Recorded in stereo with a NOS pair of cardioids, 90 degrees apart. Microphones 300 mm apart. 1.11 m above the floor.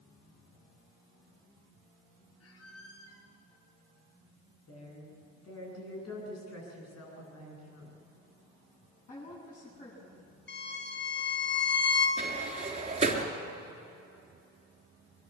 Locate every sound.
2.4 s a squeak: 55° left, 4 m
4.7 s a woman speaking: 60° left, 10 m
9.1 s a woman speaking: 20° left, 9.5 m
10.5 s a violin: 40° left, 4.5 m
12.2 s a sliding door: 25° right, 3.5 m